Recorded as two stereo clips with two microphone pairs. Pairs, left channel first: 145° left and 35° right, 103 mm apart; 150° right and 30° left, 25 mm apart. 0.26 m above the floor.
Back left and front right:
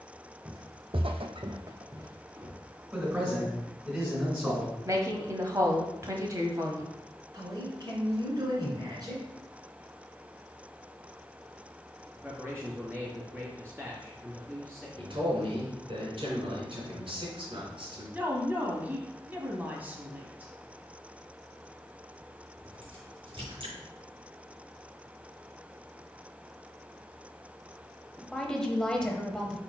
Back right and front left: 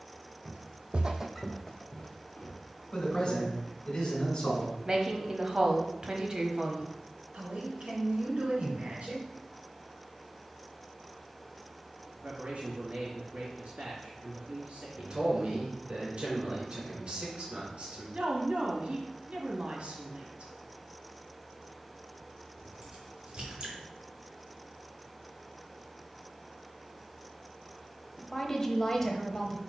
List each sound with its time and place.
0.5 s footsteps: 20° left, 1.0 m; by 2.6 s 105° right, 1.8 m
2.9 s a man speaking: 100° right, 2.5 m
4.8 s a woman speaking: 5° right, 1.2 m
7.3 s a man speaking: 10° left, 2.5 m
12.1 s a man speaking: 35° left, 2.5 m
15.0 s a man speaking: 10° right, 3 m
18.1 s a woman speaking: 35° left, 1.8 m
22.5 s a crack: 20° right, 3 m
28.2 s a woman speaking: 145° right, 0.9 m